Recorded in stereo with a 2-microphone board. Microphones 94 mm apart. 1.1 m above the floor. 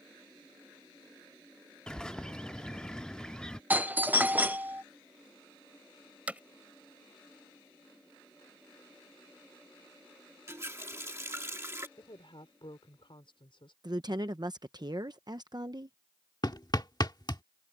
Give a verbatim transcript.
Half-broken constances. The lieutenant of musketeers? Asked Gandhi.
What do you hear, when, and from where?
1.9 s a bird: 5° left (ahead or behind)
3.7 s a doorbell: 20° right (ahead or behind)
6.3 s hammering: 15° right (ahead or behind)
10.5 s a running tap: 30° right (ahead or behind)
12.0 s a woman speaking: 65° left (ahead or behind)
13.8 s a woman speaking: 45° right (ahead or behind)
16.4 s hammering: 50° left (ahead or behind)